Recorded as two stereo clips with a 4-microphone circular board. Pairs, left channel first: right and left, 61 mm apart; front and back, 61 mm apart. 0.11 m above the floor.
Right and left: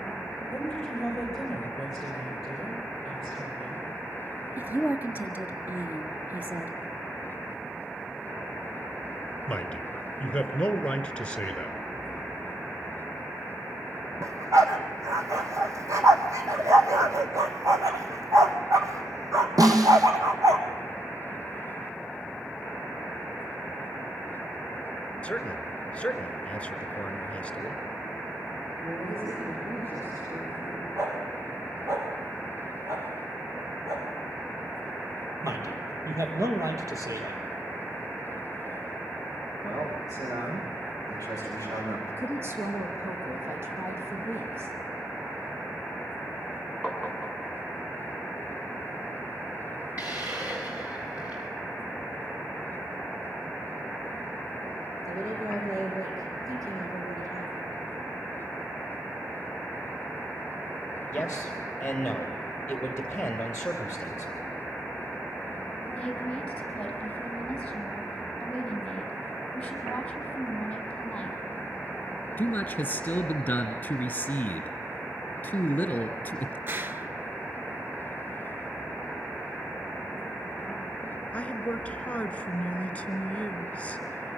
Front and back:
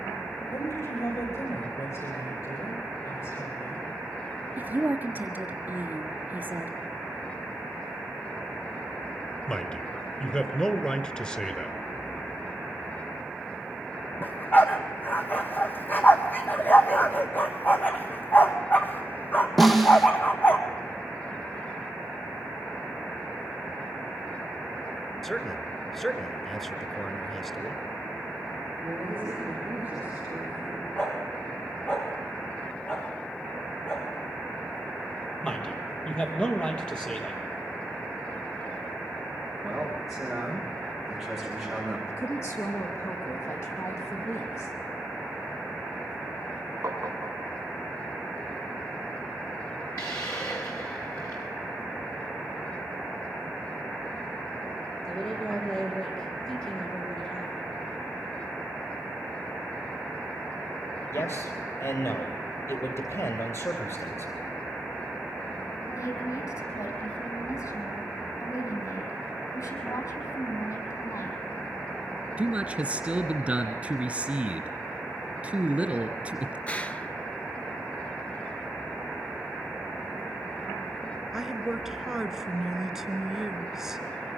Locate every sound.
0.5 s a woman speaking: straight ahead, 9 m; by 3.9 s 5° left, 11 m
4.6 s a woman speaking: 140° left, 1.4 m
9.5 s a man speaking: 45° right, 1.2 m
14.2 s a dog barking: 60° left, 1.8 m
19.6 s a snare drum: 90° left, 1.9 m
25.2 s a man speaking: 80° right, 1.1 m
28.8 s a woman speaking: 120° left, 8.5 m
30.9 s a dog barking: 60° left, 7 m
35.4 s a man speaking: 70° left, 3.5 m
39.6 s a man speaking: 90° left, 8 m
42.1 s a woman speaking: 40° left, 4 m
46.8 s tapping: 165° left, 2.5 m
50.0 s a hiss: 30° left, 3 m
55.0 s a woman speaking: 75° left, 6 m
61.1 s a man speaking: 10° right, 2.5 m
65.9 s a woman speaking: 15° right, 4 m
72.4 s a man speaking: 130° right, 1.2 m
76.7 s a gunshot: 55° left, 0.6 m
81.3 s a woman speaking: 110° right, 1.1 m